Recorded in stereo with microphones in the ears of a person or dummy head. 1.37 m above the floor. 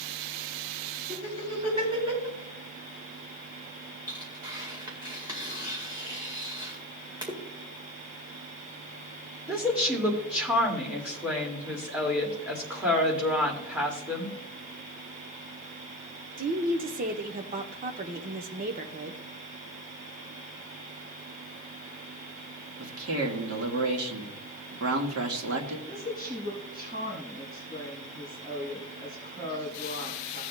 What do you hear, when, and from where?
1.1 s laughter: 30° right (ahead or behind), 6 m; by 2.3 s 20° right (ahead or behind), 6.5 m
4.1 s tearing paper: 15° right (ahead or behind), 1.8 m
9.5 s a woman speaking: 5° right (ahead or behind), 2.5 m
16.4 s a woman speaking: 45° right (ahead or behind), 0.9 m
22.8 s a man speaking: 75° right (ahead or behind), 1.8 m
25.9 s a woman speaking: 50° right (ahead or behind), 4.5 m